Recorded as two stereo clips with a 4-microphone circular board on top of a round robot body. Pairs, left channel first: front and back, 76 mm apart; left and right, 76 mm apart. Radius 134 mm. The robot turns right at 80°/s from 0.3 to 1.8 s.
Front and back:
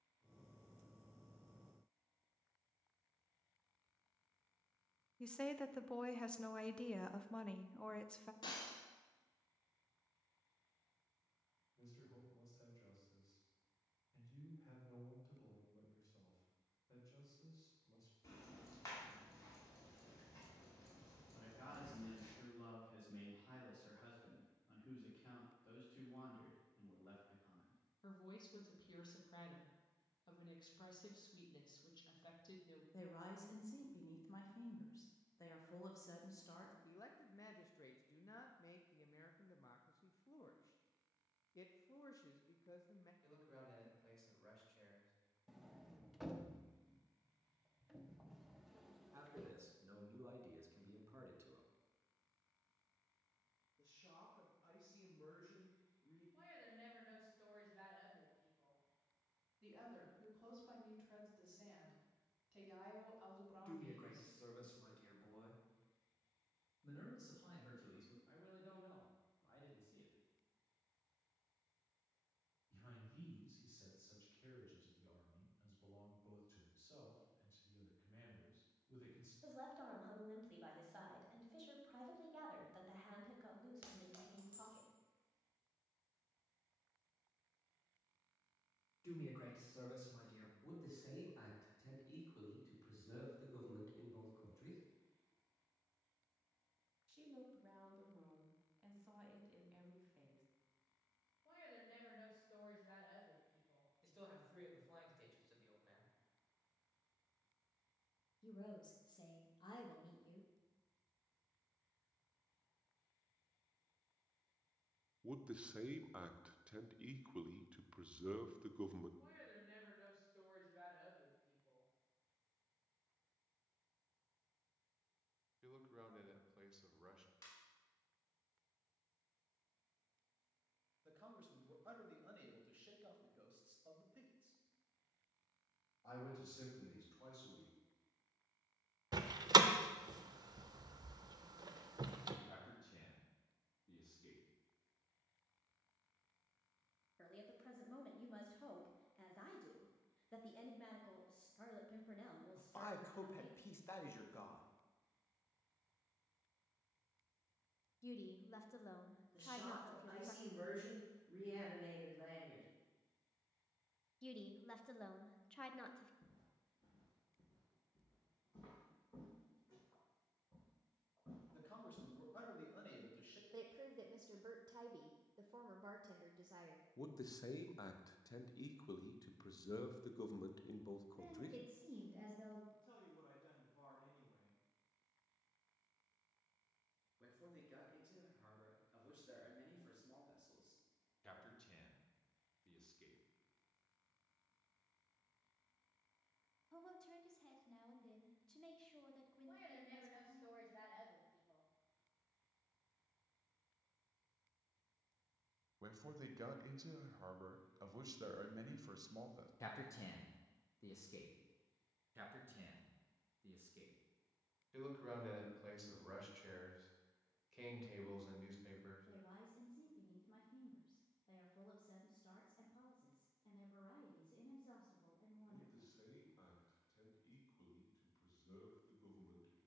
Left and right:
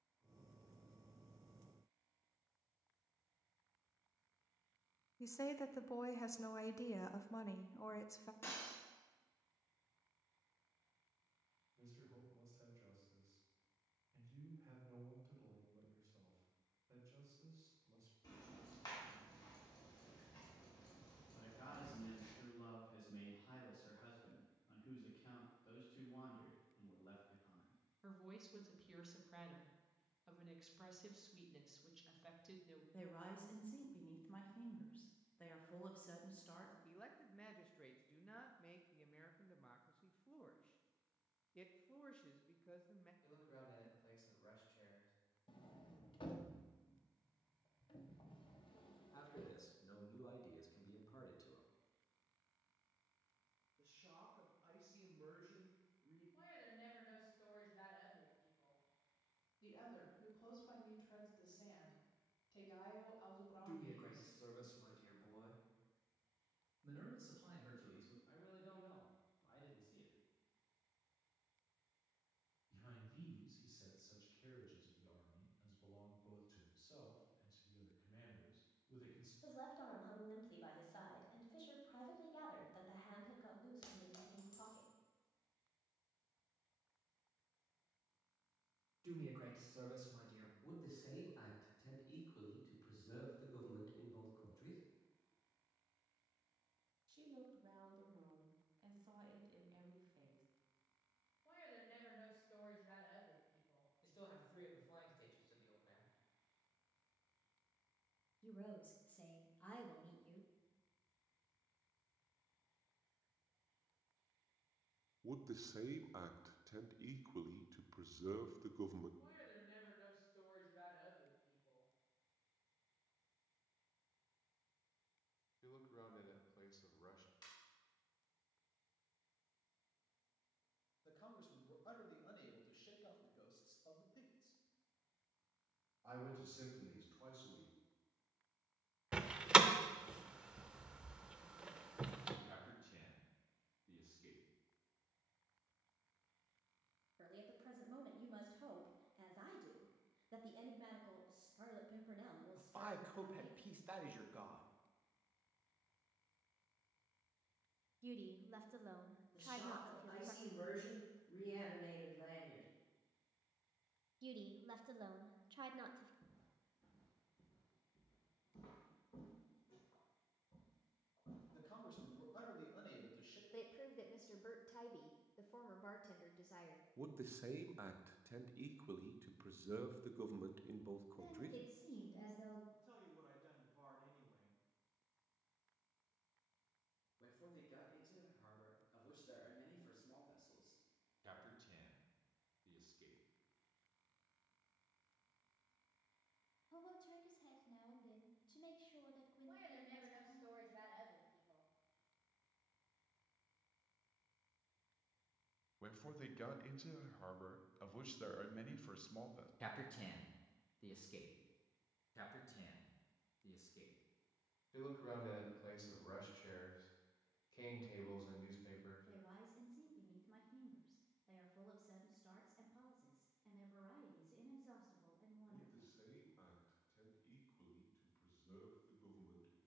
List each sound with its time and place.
5.2 s a woman speaking: 70° left, 0.5 m
8.4 s breaking glass: 30° left, 0.8 m
11.8 s a man speaking: 45° right, 2.5 m
18.2 s ticking: 50° left, 1.4 m
21.3 s a man speaking: 65° left, 2 m
28.0 s a woman speaking: 5° right, 1.2 m
32.9 s a woman speaking: 25° left, 1.1 m
36.8 s a man speaking: 15° left, 0.6 m
43.2 s a man speaking: 85° left, 2.5 m
45.5 s a sliding door: 95° left, 0.5 m
49.1 s a man speaking: 120° left, 1.3 m
53.8 s a woman speaking: 40° right, 1.4 m
56.3 s a woman speaking: 85° left, 3 m
59.6 s a woman speaking: 95° left, 2.5 m
63.6 s a man speaking: 70° left, 1.6 m
66.8 s a man speaking: 35° right, 2 m
68.3 s a man speaking: 60° left, 1.6 m
72.7 s a man speaking: 60° left, 3 m
79.4 s a woman speaking: 100° left, 1.8 m
83.8 s a clink: 115° left, 1.1 m
89.0 s a man speaking: 50° right, 1.9 m
90.6 s a man speaking: 50° left, 2.5 m
97.1 s a woman speaking: 105° right, 1.4 m
101.5 s a woman speaking: 40° left, 1.9 m
104.0 s a man speaking: 90° left, 2 m
108.4 s a woman speaking: 20° left, 1.2 m
115.2 s a man speaking: 110° right, 0.6 m
119.2 s a woman speaking: 100° left, 3 m
125.6 s a man speaking: 100° left, 0.9 m
127.4 s a ringtone: 55° left, 1.6 m
131.1 s a man speaking: 110° left, 1.1 m
136.0 s a man speaking: 35° right, 2 m
139.1 s a door slam: 165° right, 0.5 m
142.5 s a man speaking: 30° right, 1.3 m
147.2 s a woman speaking: 75° right, 0.7 m
152.6 s a man speaking: 30° right, 0.9 m
158.0 s a woman speaking: 40° right, 0.6 m
159.3 s a woman speaking: 100° left, 3 m
164.2 s a woman speaking: 80° right, 0.6 m
166.2 s footsteps: 10° right, 1.1 m; by 172.1 s 85° left, 4.5 m
171.5 s a man speaking: 65° left, 1.6 m
173.5 s a woman speaking: 140° left, 0.6 m
177.0 s a man speaking: 35° right, 0.6 m
181.2 s a woman speaking: 115° left, 1.9 m
182.7 s a man speaking: 20° right, 1.5 m
187.2 s a man speaking: 100° left, 3 m
191.2 s a man speaking: 80° right, 1.1 m
196.7 s a woman speaking: 80° left, 1.0 m
199.5 s a woman speaking: 60° right, 1.3 m
205.8 s a man speaking: 165° left, 0.7 m
209.6 s a man speaking: 20° left, 0.8 m
212.2 s a man speaking: 125° left, 1.4 m
214.7 s a man speaking: 95° left, 1.6 m
219.1 s a woman speaking: straight ahead, 1.3 m
225.5 s a man speaking: 35° left, 1.9 m